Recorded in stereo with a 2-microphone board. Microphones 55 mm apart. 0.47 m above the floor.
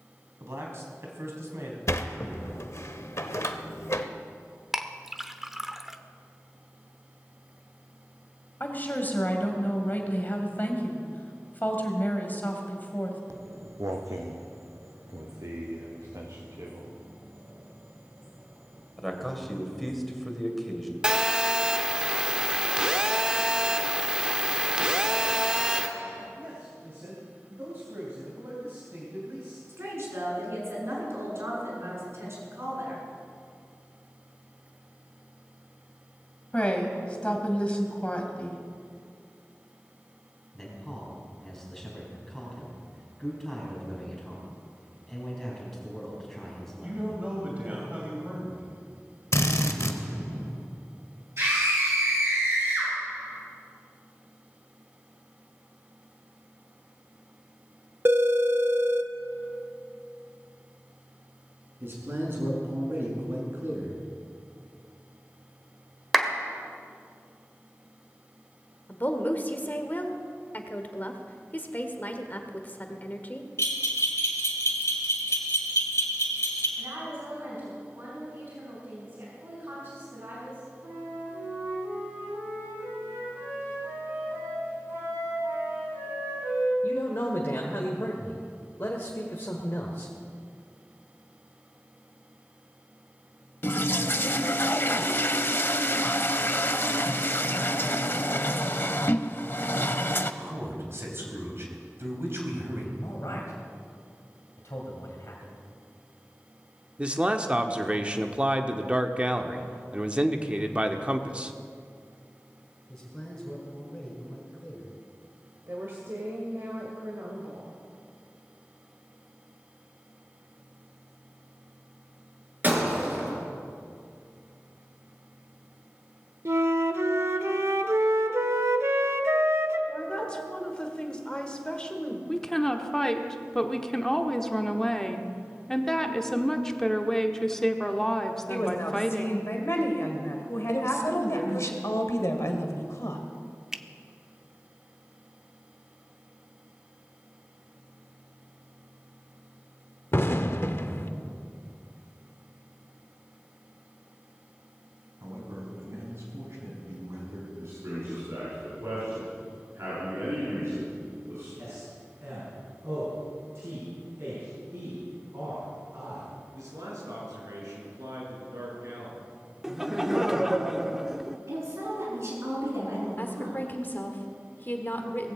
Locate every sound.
0.4 s a man speaking: 55° right (ahead or behind), 3 m
1.9 s a sliding door: 60° left (ahead or behind), 0.8 m
4.7 s a clink: 5° right (ahead or behind), 0.7 m
8.6 s a woman speaking: 35° left (ahead or behind), 2 m
13.3 s footsteps: 60° right (ahead or behind), 1.2 m
19.0 s a man speaking: centre (ahead or behind), 2 m
21.0 s a phone buzzing: 15° right (ahead or behind), 0.9 m
26.4 s a man speaking: 55° right (ahead or behind), 2.5 m
29.7 s a woman speaking: 50° right (ahead or behind), 5.5 m
36.5 s a woman speaking: 20° left (ahead or behind), 2 m
40.5 s a man speaking: 10° left (ahead or behind), 3.5 m
46.8 s a man speaking: 25° right (ahead or behind), 3 m
49.3 s a drill: 60° left (ahead or behind), 1.0 m
51.4 s a scream: 60° right (ahead or behind), 4.5 m
58.0 s a phone ringing: 45° right (ahead or behind), 0.7 m
61.8 s a man speaking: 40° right (ahead or behind), 4.5 m
66.1 s a clap: centre (ahead or behind), 1.5 m
68.9 s a woman speaking: 35° left (ahead or behind), 1.2 m
73.6 s a bell: 60° left (ahead or behind), 2.5 m
76.8 s a woman speaking: 60° right (ahead or behind), 4.5 m
80.8 s a flute: 60° right (ahead or behind), 7 m
86.8 s a man speaking: 45° left (ahead or behind), 1.4 m
93.6 s a toilet flushing: 45° left (ahead or behind), 0.5 m
100.4 s a man speaking: 50° right (ahead or behind), 3.5 m
103.0 s a man speaking: 65° left (ahead or behind), 2.5 m
107.0 s a man speaking: 20° right (ahead or behind), 0.8 m
112.9 s a man speaking: 10° left (ahead or behind), 4.5 m
115.7 s a woman speaking: 50° right (ahead or behind), 1.7 m
122.6 s breaking glass: 35° right (ahead or behind), 4 m
126.5 s a flute: 55° right (ahead or behind), 0.9 m
129.9 s a woman speaking: 20° left (ahead or behind), 1.6 m
132.3 s a woman speaking: 10° left (ahead or behind), 0.9 m
138.5 s a woman speaking: 50° left (ahead or behind), 2 m
140.7 s a woman speaking: 65° left (ahead or behind), 1.7 m
143.7 s a finger snap: 10° right (ahead or behind), 0.6 m
150.1 s an explosion: 45° left (ahead or behind), 0.5 m
155.2 s a man speaking: 55° right (ahead or behind), 5 m
157.6 s a man speaking: 60° right (ahead or behind), 5.5 m
161.6 s a man speaking: 60° right (ahead or behind), 5.5 m
166.5 s a man speaking: 80° right, 5.5 m
169.6 s laughter: 10° right (ahead or behind), 0.8 m
171.5 s a woman speaking: 65° right (ahead or behind), 6 m
173.2 s a woman speaking: 40° left (ahead or behind), 1.6 m